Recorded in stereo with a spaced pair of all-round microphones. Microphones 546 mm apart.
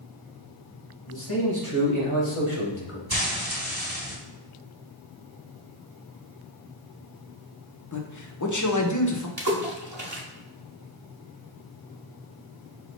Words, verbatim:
The same is true in our social integral. But what shall I do to find...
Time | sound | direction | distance
1.1 | a man speaking | 60° left (ahead or behind) | 2 m
3.1 | frying | 25° right (ahead or behind) | 1.3 m
7.9 | a man speaking | 35° left (ahead or behind) | 0.7 m
9.4 | a splash | 45° right (ahead or behind) | 1.2 m